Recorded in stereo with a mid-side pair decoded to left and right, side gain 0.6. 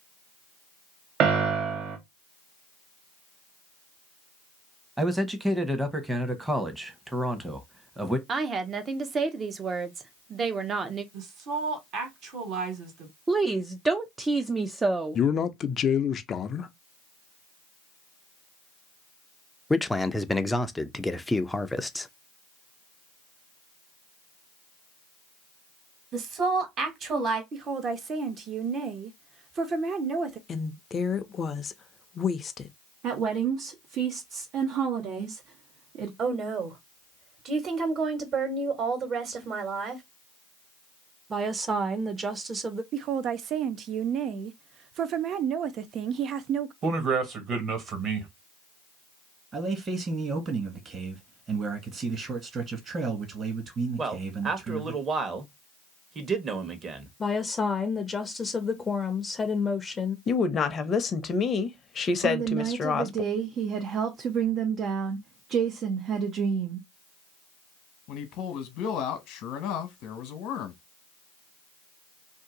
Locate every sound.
1.2 s a piano: 60° right, 1.0 m
5.0 s a man speaking: 10° right, 1.0 m
8.3 s a woman speaking: 35° right, 0.8 m
11.1 s a woman speaking: 60° right, 1.6 m
13.3 s a woman speaking: 20° right, 0.6 m
15.2 s a man speaking: 40° left, 0.6 m
19.7 s a man speaking: 10° left, 0.6 m
26.1 s a woman speaking: 50° right, 1.6 m
27.5 s a woman speaking: 45° right, 1.0 m
30.5 s a woman speaking: 35° left, 0.7 m
33.0 s a woman speaking: 65° right, 1.1 m
36.2 s a woman speaking: 50° right, 1.4 m
41.3 s a woman speaking: 30° right, 0.9 m
42.9 s a woman speaking: 55° right, 0.6 m
46.8 s a man speaking: 45° right, 1.6 m
49.5 s a man speaking: 40° right, 1.7 m
54.0 s a man speaking: 35° right, 1.1 m
57.2 s a woman speaking: 20° left, 0.7 m
60.3 s a woman speaking: 35° left, 0.8 m
62.2 s a woman speaking: 50° right, 0.7 m
68.1 s a man speaking: 65° left, 1.2 m